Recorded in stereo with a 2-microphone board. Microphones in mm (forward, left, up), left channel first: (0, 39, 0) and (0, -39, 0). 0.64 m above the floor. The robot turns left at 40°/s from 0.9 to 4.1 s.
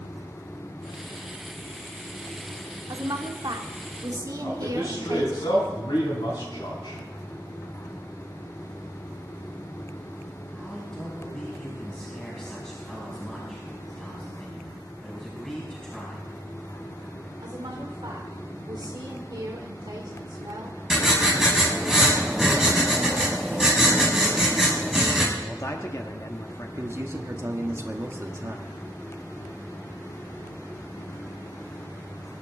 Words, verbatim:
Also mache ich falsch. Wir sehen okay, hier. The history itself, reader must judge. I don't believe you can scare such fellows much, Thomas Wayne, but it was agreed to try. Also mache ich falsch. We see and hear and taste as well. We'll dive together, and my friend who is using her tongue in this way most of the time.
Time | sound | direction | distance
2.9 | a woman speaking | 70° right | 1.7 m
4.4 | a man speaking | 85° left | 5.5 m
10.5 | a man speaking | 10° left (ahead or behind) | 4.5 m
17.4 | a woman speaking | 65° right (ahead or behind) | 1.7 m
20.9 | writing | 10° right (ahead or behind) | 4.5 m
25.3 | a man speaking | 40° left (ahead or behind) | 1.0 m
26.8 | a man speaking | 35° right (ahead or behind) | 1.2 m